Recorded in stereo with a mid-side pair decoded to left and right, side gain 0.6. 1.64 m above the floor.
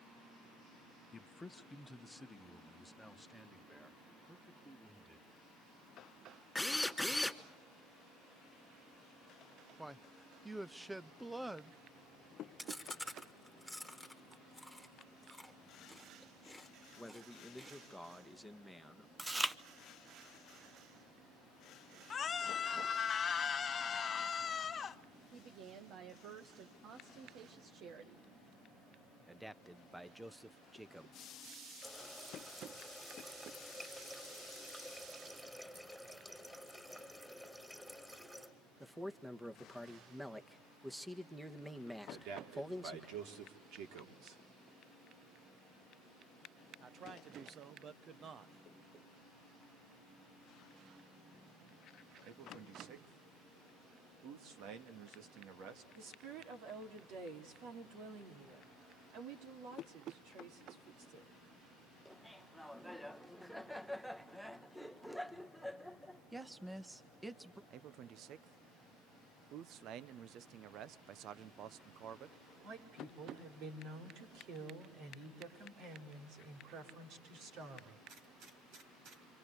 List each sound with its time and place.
1.1 s a man speaking: 20° left, 1.0 m; by 5.3 s 10° right, 3.5 m
6.5 s a drill: 10° left, 3 m
9.8 s a man speaking: 10° right, 0.6 m
12.6 s chewing: straight ahead, 2.5 m
17.0 s a man speaking: straight ahead, 1.5 m
19.2 s chewing: 15° right, 1.0 m
22.1 s a scream: 35° left, 1.7 m
25.3 s a woman speaking: 60° right, 1.9 m
29.3 s a man speaking: 10° right, 0.9 m
31.8 s a running tap: 5° right, 3.5 m
38.8 s a man speaking: 5° right, 1.5 m
42.1 s a man speaking: 70° right, 4 m
46.8 s a man speaking: 45° right, 1.1 m
52.2 s a man speaking: 65° right, 2.5 m
56.0 s a woman speaking: 70° right, 3.5 m
62.0 s laughter: straight ahead, 1.3 m
66.3 s a woman speaking: 15° right, 1.5 m
67.7 s a man speaking: 60° right, 0.9 m
72.6 s a woman speaking: 60° right, 4.5 m
78.1 s a gunshot: 65° right, 5 m